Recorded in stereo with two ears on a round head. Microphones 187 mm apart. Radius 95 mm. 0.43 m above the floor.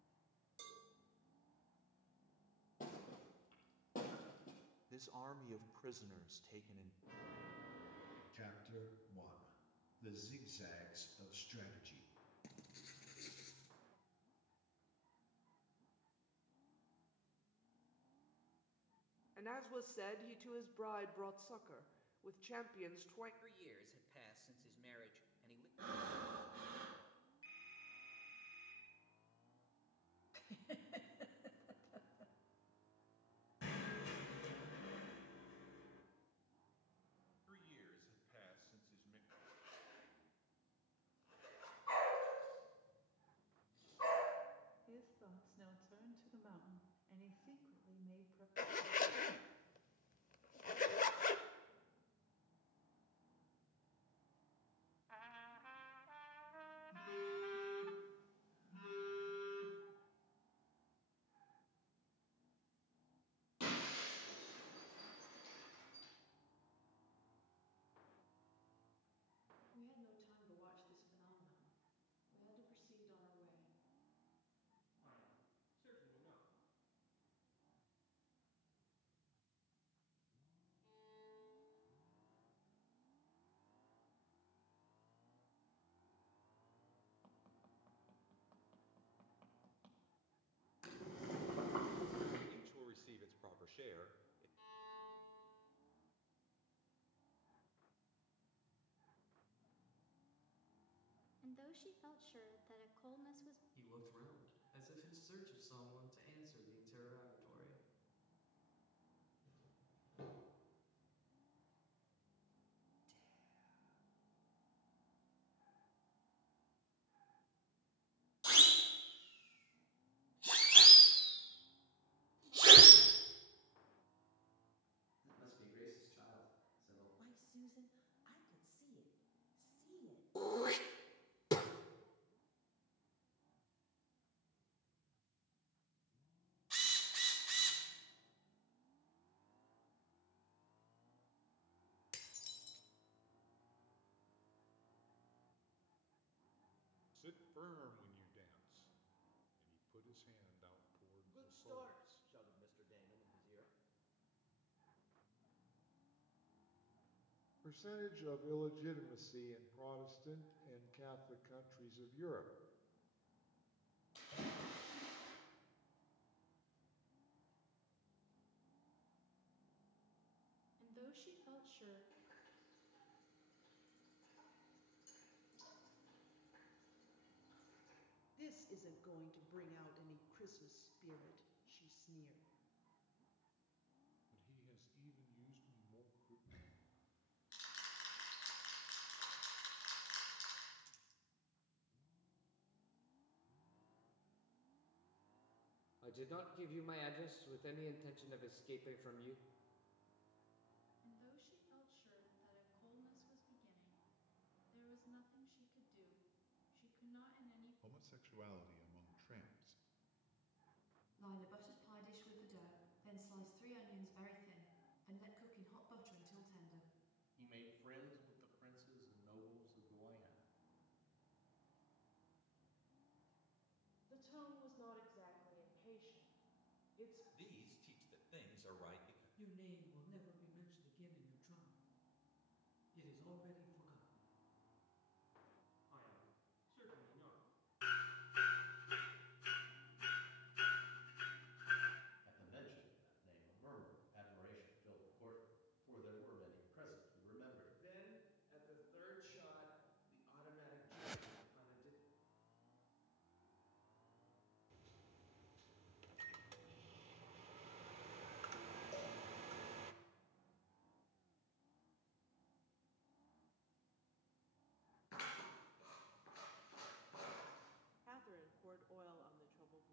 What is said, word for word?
This army of prisoners taken in... Chapter one. The Zigzags of Strategy. And as was said, he to his bride brought succor, with champions twain... Four years had passed since his marriage, and he... Three years had passed since his marriage. His thoughts now turned to the mountain, and he secretly made preparations. We had no time to watch this phenomenon. We had to proceed on our way. Uh, certainly not. Each will receive its proper share. And though she felt sure that a coldness was... He looked round, as if in search of someone to answer the interrogatory. That must be Grace's child, Sybil. Why, Susan, I could see it. See it. Sit firm when you dance. And he put his hand out toward the Good start, folds. Shouted Mister Damon in his ear. Percentage of illegitimacy in Protestant and Catholic countries of Europe. And though she felt sure... This isn't going to bring out any Christmas spirit, she sneered. But he has even used me more quickly. I did not give you my address with any intention of escaping from you. And though she felt sure that a coldness was beginning, there was nothing she could do. She could not in any... Homosexuality among tramps. Line a buttered pie dish with the dough, then slice three onions very thin, and let cook in hot butter until tender. He made friends with the princes and nobles of Guyana. The tone was not exactly impatient. It's... These teach that things are right because... Your name will never be mentioned again in your trial. It is already forgotten. I am certainly not. At the mention of that name, a murmur of admiration filled the courtroom, for there were many present who remembered it. Then, at the third shot, the automatic judgment on a... Di- Catherine poured oil on the troubled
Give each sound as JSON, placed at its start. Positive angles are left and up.
{"t": 0.6, "sound": "a cowbell", "side_deg": -60, "distance_m": 2.0}
{"t": 2.8, "sound": "a thud", "side_deg": 40, "distance_m": 2.5}
{"t": 4.9, "sound": "a man speaking", "side_deg": -15, "distance_m": 0.7}
{"t": 7.0, "sound": "a chime", "side_deg": 40, "distance_m": 4.0}
{"t": 8.3, "sound": "a man speaking", "side_deg": 45, "distance_m": 2.5}
{"t": 12.4, "sound": "writing", "side_deg": 45, "distance_m": 1.3}
{"t": 19.4, "sound": "a woman speaking", "side_deg": 5, "distance_m": 0.8}
{"t": 23.4, "sound": "a man speaking", "side_deg": 0, "distance_m": 1.4}
{"t": 25.8, "sound": "breathing", "side_deg": -40, "distance_m": 2.0}
{"t": 27.4, "sound": "a phone ringing", "side_deg": 20, "distance_m": 3.0}
{"t": 30.3, "sound": "a giggle", "side_deg": 15, "distance_m": 1.2}
{"t": 33.6, "sound": "knocking", "side_deg": 50, "distance_m": 1.2}
{"t": 37.5, "sound": "a man speaking", "side_deg": 10, "distance_m": 2.0}
{"t": 39.3, "sound": "a zipper", "side_deg": 75, "distance_m": 3.5}
{"t": 41.9, "sound": "a dog barking", "side_deg": 25, "distance_m": 6.0}
{"t": 44.9, "sound": "a woman speaking", "side_deg": -5, "distance_m": 1.2}
{"t": 48.6, "sound": "a zipper", "side_deg": 40, "distance_m": 0.6}
{"t": 55.1, "sound": "a trumpet", "side_deg": -5, "distance_m": 1.0}
{"t": 56.9, "sound": "a phone buzzing", "side_deg": 35, "distance_m": 6.0}
{"t": 63.6, "sound": "breaking glass", "side_deg": 85, "distance_m": 7.5}
{"t": 69.7, "sound": "a woman speaking", "side_deg": 55, "distance_m": 5.0}
{"t": 75.0, "sound": "a man speaking", "side_deg": 55, "distance_m": 8.0}
{"t": 80.8, "sound": "a violin", "side_deg": 40, "distance_m": 4.0}
{"t": 87.2, "sound": "tapping", "side_deg": -10, "distance_m": 1.9}
{"t": 90.8, "sound": "boiling", "side_deg": 40, "distance_m": 4.5}
{"t": 92.5, "sound": "a man speaking", "side_deg": -25, "distance_m": 0.8}
{"t": 94.6, "sound": "a violin", "side_deg": 75, "distance_m": 1.6}
{"t": 101.4, "sound": "a woman speaking", "side_deg": 5, "distance_m": 0.8}
{"t": 103.8, "sound": "a man speaking", "side_deg": 20, "distance_m": 4.5}
{"t": 109.5, "sound": "a doorbell", "side_deg": 60, "distance_m": 8.0}
{"t": 113.1, "sound": "whispering", "side_deg": -35, "distance_m": 2.5}
{"t": 118.4, "sound": "a siren", "side_deg": 20, "distance_m": 3.0}
{"t": 125.2, "sound": "a man speaking", "side_deg": 80, "distance_m": 7.0}
{"t": 127.2, "sound": "a woman speaking", "side_deg": 20, "distance_m": 2.5}
{"t": 130.3, "sound": "throat clearing", "side_deg": 20, "distance_m": 0.8}
{"t": 136.7, "sound": "a drill", "side_deg": 0, "distance_m": 3.5}
{"t": 142.1, "sound": "dishes clattering", "side_deg": 45, "distance_m": 0.8}
{"t": 147.2, "sound": "a man speaking", "side_deg": -25, "distance_m": 1.1}
{"t": 151.3, "sound": "a man speaking", "side_deg": -20, "distance_m": 1.2}
{"t": 157.6, "sound": "a man speaking", "side_deg": 15, "distance_m": 1.0}
{"t": 164.2, "sound": "a splash", "side_deg": 30, "distance_m": 7.5}
{"t": 170.8, "sound": "a woman speaking", "side_deg": -30, "distance_m": 1.4}
{"t": 172.1, "sound": "a running tap", "side_deg": 45, "distance_m": 9.0}
{"t": 178.4, "sound": "a woman speaking", "side_deg": 50, "distance_m": 1.2}
{"t": 184.3, "sound": "a man speaking", "side_deg": 30, "distance_m": 1.1}
{"t": 186.5, "sound": "ticking", "side_deg": 75, "distance_m": 4.5}
{"t": 190.8, "sound": "crumpling", "side_deg": -25, "distance_m": 1.6}
{"t": 196.0, "sound": "a man speaking", "side_deg": 25, "distance_m": 0.9}
{"t": 201.0, "sound": "a woman speaking", "side_deg": 60, "distance_m": 3.0}
{"t": 207.8, "sound": "a man speaking", "side_deg": -35, "distance_m": 1.3}
{"t": 211.2, "sound": "a woman speaking", "side_deg": 20, "distance_m": 5.5}
{"t": 217.4, "sound": "a man speaking", "side_deg": -40, "distance_m": 2.0}
{"t": 224.1, "sound": "a woman speaking", "side_deg": 20, "distance_m": 1.7}
{"t": 227.3, "sound": "a man speaking", "side_deg": 30, "distance_m": 2.0}
{"t": 229.4, "sound": "a man speaking", "side_deg": 35, "distance_m": 5.0}
{"t": 235.9, "sound": "a man speaking", "side_deg": 70, "distance_m": 4.0}
{"t": 237.8, "sound": "hammering", "side_deg": 85, "distance_m": 1.2}
{"t": 242.2, "sound": "a man speaking", "side_deg": 75, "distance_m": 7.5}
{"t": 247.8, "sound": "a woman speaking", "side_deg": 30, "distance_m": 6.0}
{"t": 250.9, "sound": "a whoosh", "side_deg": 0, "distance_m": 0.5}
{"t": 254.7, "sound": "a microwave", "side_deg": -30, "distance_m": 0.7}
{"t": 258.9, "sound": "a cowbell", "side_deg": 30, "distance_m": 6.5}
{"t": 265.1, "sound": "scissors", "side_deg": 80, "distance_m": 5.0}
{"t": 268.1, "sound": "a woman speaking", "side_deg": -10, "distance_m": 0.9}